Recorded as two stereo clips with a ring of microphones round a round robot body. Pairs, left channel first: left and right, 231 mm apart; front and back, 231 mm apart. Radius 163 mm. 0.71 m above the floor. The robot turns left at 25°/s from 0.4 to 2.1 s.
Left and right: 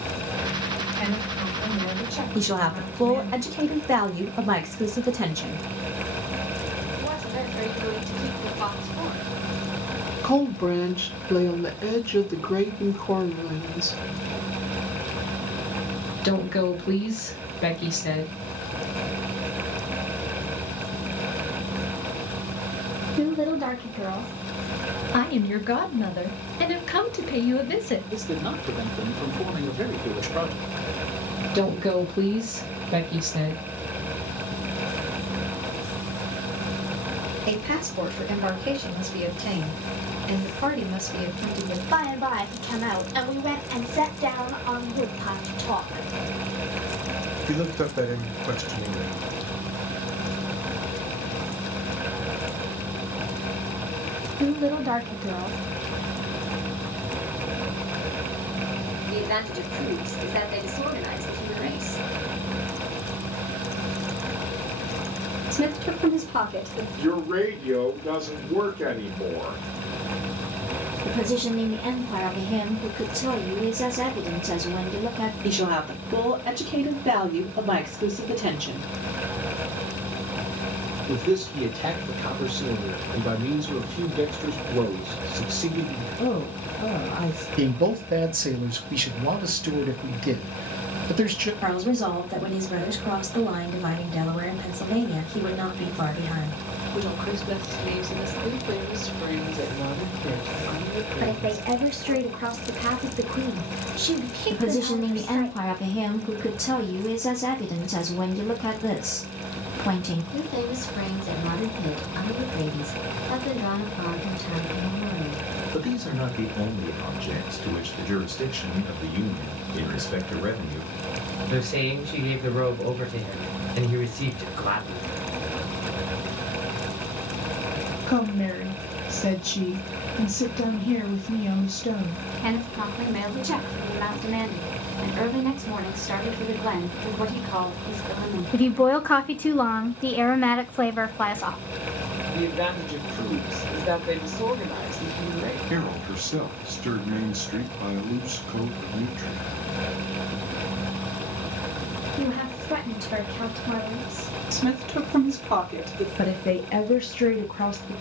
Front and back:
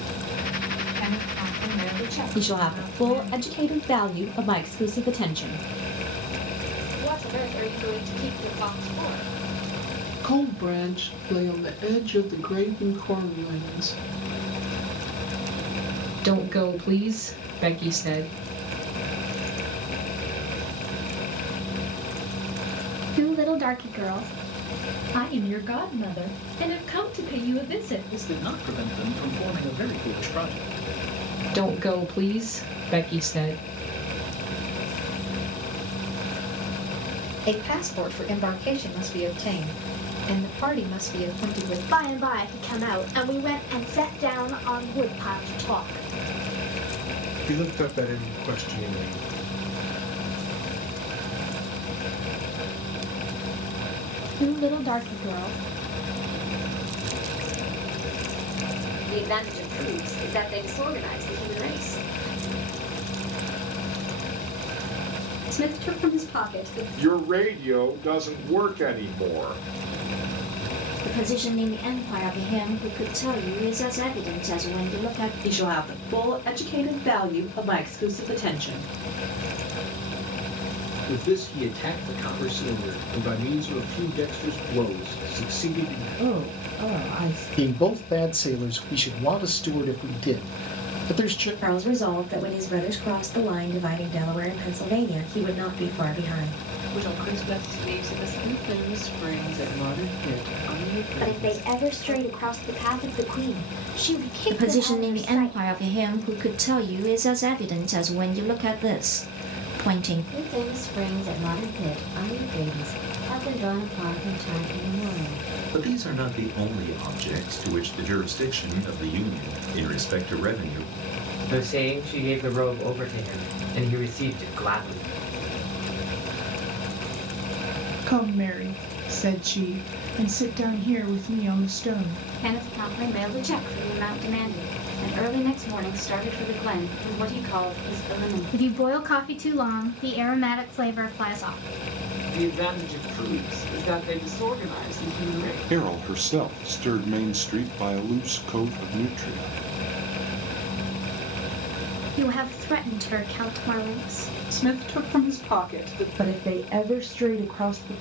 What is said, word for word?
He shall have the full educated value of my exclusive attention. What on earth are you going to keep the fox for? Cold Branch lay on the edge of the grain cornlands. Don't go, please, Becky said. You little darky girl, I am your godmother, and have come to pay you a visit. This did not prevent them from forming a very foolish project. Don't go, please, Becky said. A passport for embarkation must be obtained, and the party must be acquainted with... By and by he came out, and we went and sat down on the woodpile to talk. He looked up at him questioningly. You little darky girl. The advantage of troops is that they disorganize the human race. Smith took from his pocket the... Your radio doesn't work anymore. The position in the empire of him who could tell you is as evident as when you look at... He shall have the full educated value of my exclusive attention. With this, he attacked the copper cylinder, and by means of a few dexterous blows, succeeded in... Oh, oh, I... Being both bad sailors, we should want a steward if we did. But there's just... Charles resolved that when his brothers crossed the line dividing Delaware and Pennsylvania, he would not be far behind. Put on Christmas leaves in the sleep when the springs at modern hit. But if they ever strayed across the path of the Queen, she would kick the position in the empire of him who could tell you is as evident as when you look at this. Pointing. Three famous springs at modern pit under the Euphrates have been drawn upon from time immemorial. But these are not the only objects to which the jurisdiction of the Union in respect to revenue. So saying, she gave the robe over to him, and he received it gladly. Come, Mary, said she, and sit down here with me on the stone. Kenneth promptly mailed a check for the amount demanded, and early next morning started for the Glen with what he called his lemon. If you boil coffee too long, the aromatic flavor flies off. The advantage of troops is that they disorganize the human race. Carol herself stirred Main Street by a loose coat of nutria. You have threatened her, Count Marlius. Smith took from his pocket the... But if they ever strayed across the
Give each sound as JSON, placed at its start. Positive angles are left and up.
{"t": 1.0, "sound": "a woman speaking", "azimuth_deg": 5, "distance_m": 3.0}
{"t": 2.4, "sound": "a woman speaking", "azimuth_deg": -30, "distance_m": 0.7}
{"t": 7.0, "sound": "a woman speaking", "azimuth_deg": -45, "distance_m": 3.0}
{"t": 10.2, "sound": "a woman speaking", "azimuth_deg": 10, "distance_m": 1.1}
{"t": 16.2, "sound": "a woman speaking", "azimuth_deg": 135, "distance_m": 0.8}
{"t": 23.2, "sound": "a woman speaking", "azimuth_deg": -155, "distance_m": 0.8}
{"t": 25.1, "sound": "a woman speaking", "azimuth_deg": 55, "distance_m": 0.9}
{"t": 28.1, "sound": "a man speaking", "azimuth_deg": -15, "distance_m": 1.3}
{"t": 31.5, "sound": "a woman speaking", "azimuth_deg": -80, "distance_m": 0.7}
{"t": 37.5, "sound": "a woman speaking", "azimuth_deg": -50, "distance_m": 1.7}
{"t": 41.9, "sound": "a woman speaking", "azimuth_deg": -25, "distance_m": 2.0}
{"t": 47.5, "sound": "a man speaking", "azimuth_deg": -20, "distance_m": 0.9}
{"t": 54.4, "sound": "a woman speaking", "azimuth_deg": -35, "distance_m": 0.6}
{"t": 59.1, "sound": "a woman speaking", "azimuth_deg": -40, "distance_m": 1.8}
{"t": 65.5, "sound": "a woman speaking", "azimuth_deg": -35, "distance_m": 1.8}
{"t": 67.0, "sound": "a man speaking", "azimuth_deg": -165, "distance_m": 0.9}
{"t": 71.0, "sound": "a woman speaking", "azimuth_deg": -35, "distance_m": 1.4}
{"t": 75.4, "sound": "a woman speaking", "azimuth_deg": -35, "distance_m": 1.8}
{"t": 81.1, "sound": "a man speaking", "azimuth_deg": -35, "distance_m": 2.0}
{"t": 86.2, "sound": "a woman speaking", "azimuth_deg": 150, "distance_m": 0.5}
{"t": 87.6, "sound": "a man speaking", "azimuth_deg": -55, "distance_m": 0.9}
{"t": 91.6, "sound": "a woman speaking", "azimuth_deg": -25, "distance_m": 2.5}
{"t": 96.9, "sound": "a woman speaking", "azimuth_deg": -20, "distance_m": 3.0}
{"t": 98.4, "sound": "a woman speaking", "azimuth_deg": -15, "distance_m": 1.7}
{"t": 101.2, "sound": "a woman speaking", "azimuth_deg": -50, "distance_m": 1.3}
{"t": 104.5, "sound": "a woman speaking", "azimuth_deg": 165, "distance_m": 0.5}
{"t": 110.3, "sound": "a woman speaking", "azimuth_deg": 100, "distance_m": 1.3}
{"t": 115.7, "sound": "a man speaking", "azimuth_deg": 180, "distance_m": 0.9}
{"t": 121.5, "sound": "a man speaking", "azimuth_deg": -45, "distance_m": 2.0}
{"t": 128.1, "sound": "a woman speaking", "azimuth_deg": 145, "distance_m": 0.6}
{"t": 132.4, "sound": "a woman speaking", "azimuth_deg": -45, "distance_m": 3.0}
{"t": 138.5, "sound": "a woman speaking", "azimuth_deg": 10, "distance_m": 0.6}
{"t": 142.3, "sound": "a woman speaking", "azimuth_deg": -10, "distance_m": 3.0}
{"t": 145.7, "sound": "a man speaking", "azimuth_deg": -130, "distance_m": 0.7}
{"t": 152.2, "sound": "a woman speaking", "azimuth_deg": -150, "distance_m": 0.8}
{"t": 154.5, "sound": "a woman speaking", "azimuth_deg": -30, "distance_m": 1.8}
{"t": 156.2, "sound": "a woman speaking", "azimuth_deg": 110, "distance_m": 0.6}